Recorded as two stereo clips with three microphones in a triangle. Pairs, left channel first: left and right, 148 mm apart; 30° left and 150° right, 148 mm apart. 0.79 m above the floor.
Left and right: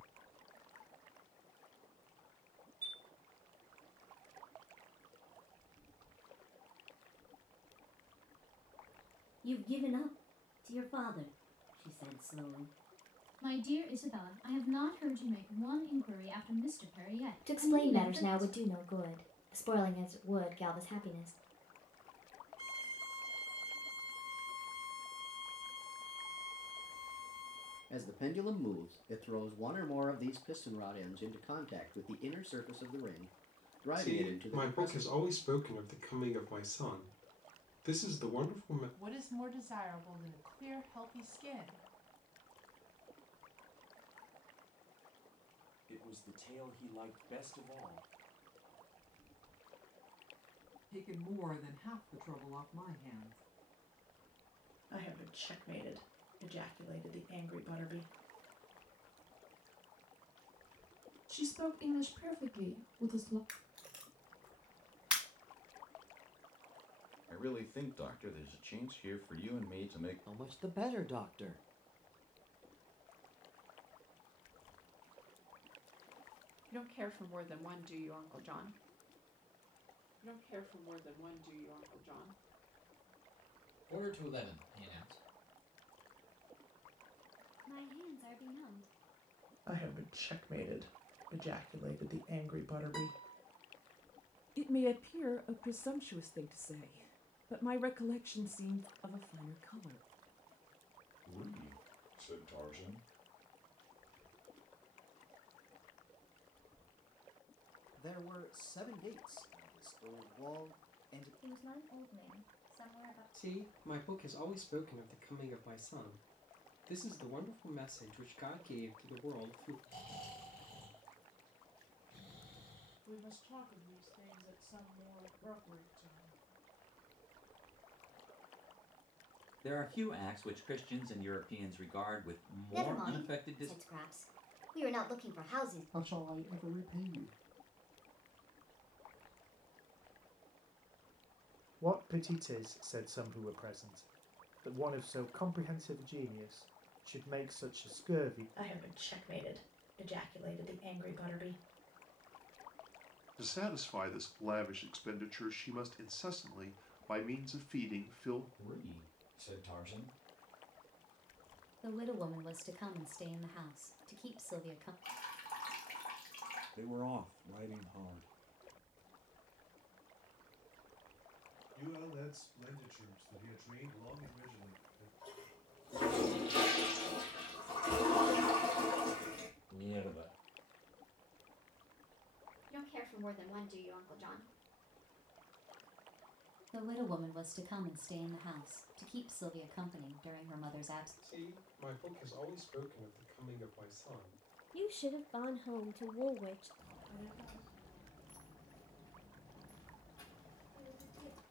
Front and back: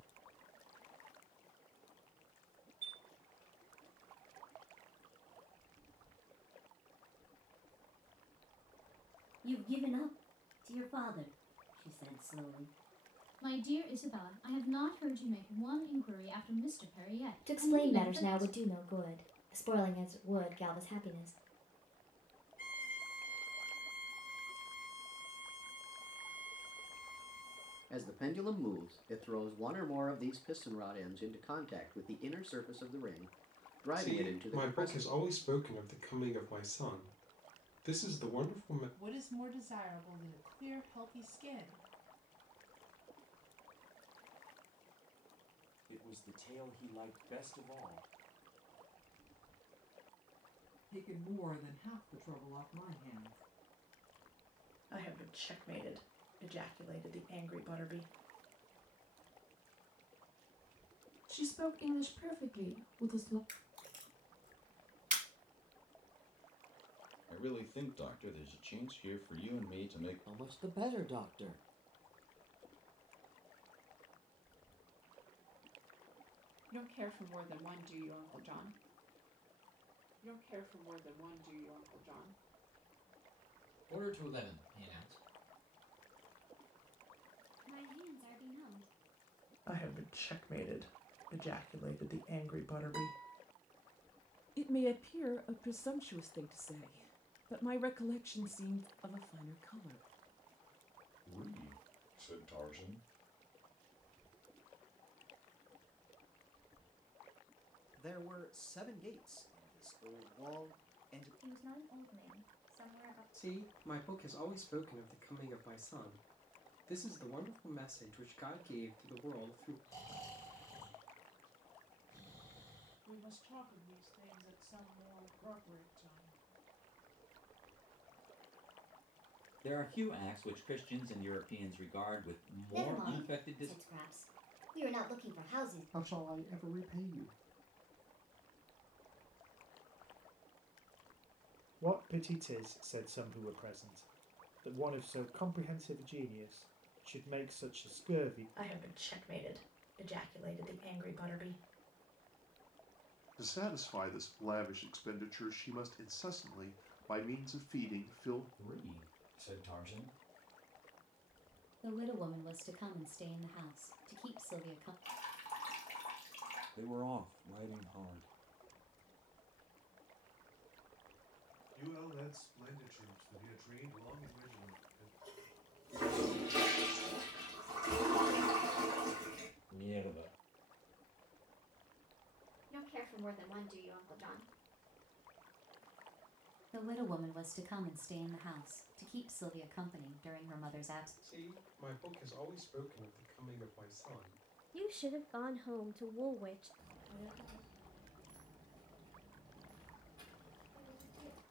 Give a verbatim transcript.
You've given up to your father, she said slowly. My dear Isabella, I have not heard you make one inquiry after Mister Perry yet. To explain matters now would do no good, spoiling as it would Galva's happiness. As the pendulum moves, it throws one or more of these piston rod ends into contact with the inner surface of the ring, driving See, it into the my book has always spoken of the coming of my son. This is the wonderful... Me what is more desirable than a clear, healthy skin? It was the tail he liked best of all. Taken more than half the trouble off my hands. I have been checkmated, ejaculated the angry Butterby. She spoke English perfectly, with a slow... I really think, Doctor, there's a chance here for you and me to make... How much the better, Doctor? You don't care for more than one, do you, Uncle John? You don't care for more than one, do you, Uncle John? Order to eleven, he announced. My hands are benumbed. I have been checkmated, ejaculated the angry Butterby. It may appear a presumptuous thing to say, but my recollection seems of a finer color. Read, said Tarzan. There were seven gates on this old wall, and... He was not an old man, somewhere about... See, my book has always spoken of the coming of my son. This is the wonderful message which God gave to the world through... We must talk of these things at some more appropriate time. There are few acts which Christians and Europeans regard with more unaffected dis- said Scraps. We are not looking for houses. How shall I ever repay you? What pity 'tis, said some who were present, that one of so comprehensive a genius should make such a scurvy... I have been checkmated, ejaculated the angry Butterby. To satisfy this lavish expenditure, she must incessantly, by means of feeding, fill... Read, said Tarzan. The widow woman was to come and stay in the house, to keep Sylvia company. They were off, riding hard. You all led splendid troops that he had trained long and rigidly. Mierda. You don't care for more than one, do you, Uncle John? The widow woman was to come and stay in the house, to keep Sylvia company during her mother's absence. See, my book has always spoken of the coming of my son. You should have gone home to Woolwich.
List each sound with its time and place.
2.8 s a chime: 60° left, 2 m
9.4 s a woman speaking: 140° left, 1.2 m
13.4 s a woman speaking: 20° right, 1.1 m
17.5 s a woman speaking: 60° left, 1.3 m
22.6 s a violin: 45° left, 1.3 m
27.9 s a man speaking: 115° left, 1.0 m
34.0 s a man speaking: 65° left, 1.6 m
39.0 s a woman speaking: 170° right, 1.3 m
45.9 s a man speaking: 65° left, 1.3 m
50.9 s a woman speaking: 10° left, 1.1 m
54.9 s a woman speaking: 125° left, 1.9 m
61.3 s a woman speaking: 35° right, 1.2 m
63.5 s a camera shutter: 170° right, 1.3 m
67.3 s a man speaking: 20° left, 0.9 m
70.3 s a man speaking: 165° right, 0.7 m
76.7 s a woman speaking: 175° right, 1.0 m
80.2 s a woman speaking: 135° left, 2.0 m
83.9 s a man speaking: 65° left, 2.5 m
87.7 s a woman speaking: 155° left, 0.9 m
89.7 s a woman speaking: 35° right, 0.9 m
92.9 s a guitar: 175° left, 2 m
94.6 s a woman speaking: 55° left, 0.6 m
101.2 s a man speaking: 115° left, 2.5 m
108.0 s a man speaking: 110° left, 0.8 m
111.4 s a woman speaking: 140° left, 1.2 m
113.3 s a man speaking: 100° left, 1.4 m
119.9 s snoring: 100° left, 1.6 m
123.1 s a woman speaking: 130° left, 1.6 m
129.6 s a man speaking: 35° left, 0.7 m
132.7 s a woman speaking: straight behind, 1.2 m
135.9 s a man speaking: 105° right, 1.0 m
141.8 s a man speaking: 145° right, 0.7 m
148.6 s a woman speaking: 120° left, 2.5 m
153.4 s a man speaking: 10° left, 0.7 m
158.6 s a man speaking: 65° left, 2.5 m
161.8 s a woman speaking: straight behind, 1.2 m
165.0 s dripping: 70° left, 1.5 m
166.8 s a man speaking: 100° right, 0.7 m
171.8 s a man speaking: 90° left, 3 m
174.1 s a toilet flushing: 150° left, 1.3 m
179.7 s a man speaking: 45° left, 0.9 m
182.7 s a woman speaking: 120° left, 2.5 m
186.7 s a woman speaking: 90° right, 1.1 m
191.2 s a man speaking: 110° left, 3 m
194.7 s a woman speaking: 130° left, 0.7 m
196.8 s a child speaking: 155° left, 1.1 m